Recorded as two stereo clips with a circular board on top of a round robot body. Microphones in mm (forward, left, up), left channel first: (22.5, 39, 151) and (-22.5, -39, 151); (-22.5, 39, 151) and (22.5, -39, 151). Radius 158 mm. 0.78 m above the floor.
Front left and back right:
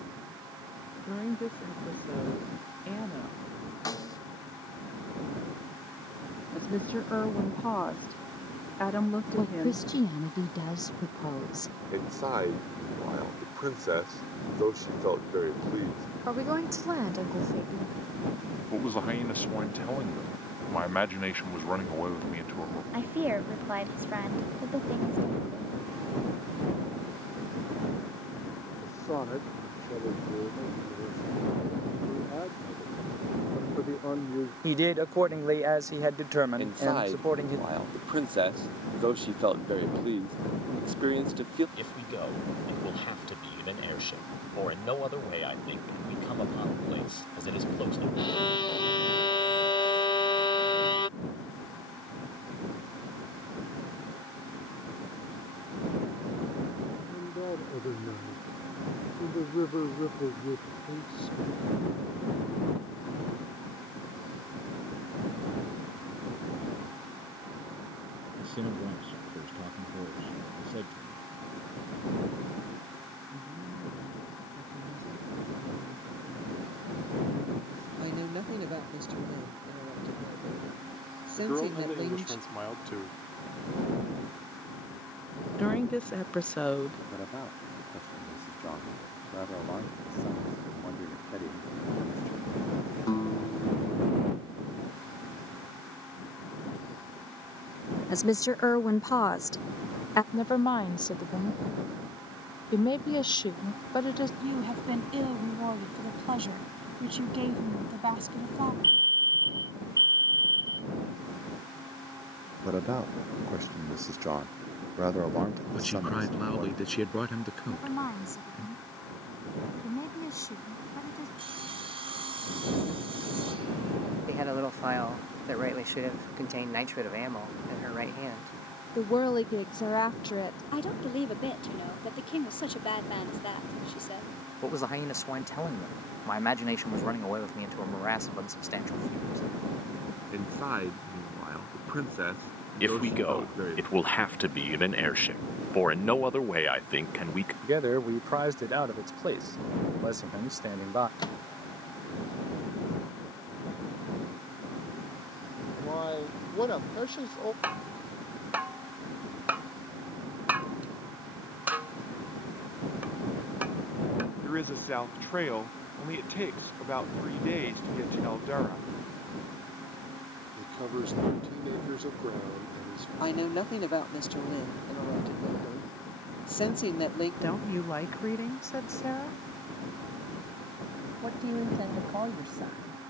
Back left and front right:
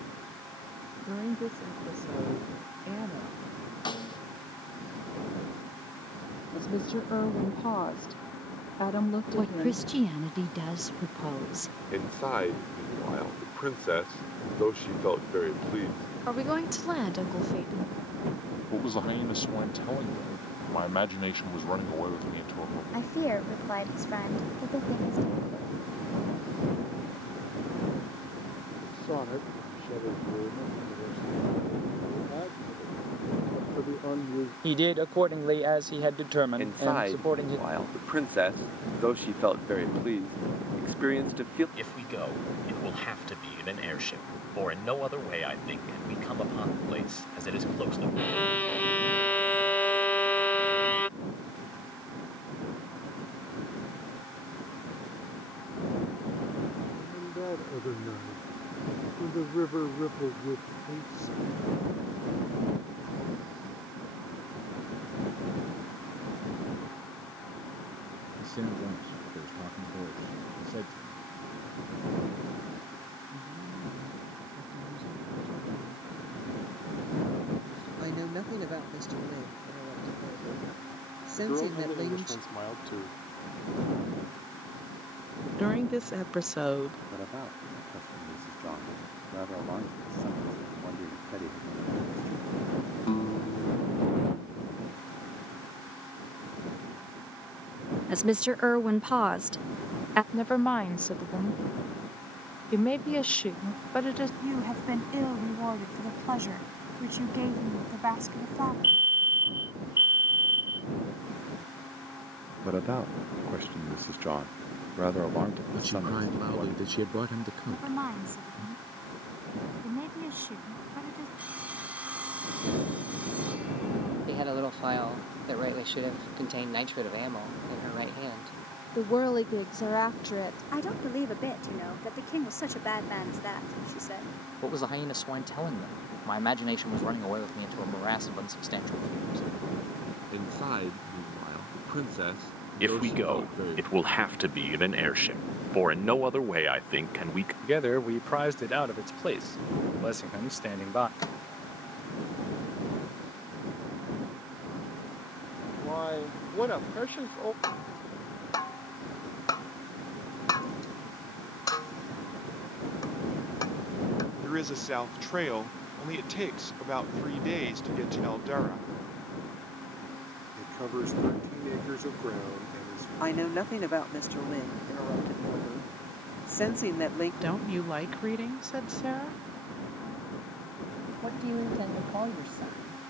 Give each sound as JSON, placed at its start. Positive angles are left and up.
{"t": 1.1, "sound": "a woman speaking", "azimuth_deg": -5}
{"t": 3.9, "sound": "a snare drum", "azimuth_deg": 100}
{"t": 6.5, "sound": "a woman speaking", "azimuth_deg": 130}
{"t": 9.3, "sound": "a woman speaking", "azimuth_deg": 25}
{"t": 11.9, "sound": "a man speaking", "azimuth_deg": -165}
{"t": 16.3, "sound": "a woman speaking", "azimuth_deg": -150}
{"t": 18.7, "sound": "a man speaking", "azimuth_deg": 130}
{"t": 22.9, "sound": "a woman speaking", "azimuth_deg": 175}
{"t": 28.8, "sound": "a man speaking", "azimuth_deg": 115}
{"t": 34.6, "sound": "a man speaking", "azimuth_deg": -75}
{"t": 36.6, "sound": "a man speaking", "azimuth_deg": -130}
{"t": 41.8, "sound": "a man speaking", "azimuth_deg": 40}
{"t": 48.2, "sound": "a violin", "azimuth_deg": 50}
{"t": 57.0, "sound": "a man speaking", "azimuth_deg": 65}
{"t": 68.4, "sound": "a man speaking", "azimuth_deg": -105}
{"t": 73.3, "sound": "a woman speaking", "azimuth_deg": -60}
{"t": 78.0, "sound": "a woman speaking", "azimuth_deg": -100}
{"t": 81.4, "sound": "a man speaking", "azimuth_deg": 140}
{"t": 85.6, "sound": "a woman speaking", "azimuth_deg": 10}
{"t": 87.1, "sound": "a man speaking", "azimuth_deg": 0}
{"t": 93.1, "sound": "a guitar", "azimuth_deg": 105}
{"t": 98.1, "sound": "a woman speaking", "azimuth_deg": 15}
{"t": 100.3, "sound": "a woman speaking", "azimuth_deg": 45}
{"t": 104.4, "sound": "a woman speaking", "azimuth_deg": -120}
{"t": 108.8, "sound": "a fire alarm", "azimuth_deg": -105}
{"t": 112.7, "sound": "a man speaking", "azimuth_deg": -110}
{"t": 115.7, "sound": "a man speaking", "azimuth_deg": -25}
{"t": 117.7, "sound": "a woman speaking", "azimuth_deg": 5}
{"t": 121.4, "sound": "sawing", "azimuth_deg": -135}
{"t": 124.3, "sound": "a man speaking", "azimuth_deg": -65}
{"t": 128.9, "sound": "a woman speaking", "azimuth_deg": 85}
{"t": 130.7, "sound": "a woman speaking", "azimuth_deg": 60}
{"t": 134.6, "sound": "a man speaking", "azimuth_deg": 105}
{"t": 140.3, "sound": "a man speaking", "azimuth_deg": -55}
{"t": 142.8, "sound": "a man speaking", "azimuth_deg": 0}
{"t": 147.6, "sound": "a man speaking", "azimuth_deg": -150}
{"t": 151.2, "sound": "a microwave", "azimuth_deg": 80}
{"t": 155.8, "sound": "a man speaking", "azimuth_deg": 50}
{"t": 157.6, "sound": "tapping", "azimuth_deg": 170}
{"t": 164.4, "sound": "a man speaking", "azimuth_deg": 25}
{"t": 170.6, "sound": "a man speaking", "azimuth_deg": -120}
{"t": 173.2, "sound": "a woman speaking", "azimuth_deg": 55}
{"t": 177.4, "sound": "a woman speaking", "azimuth_deg": 15}
{"t": 181.2, "sound": "a woman speaking", "azimuth_deg": -85}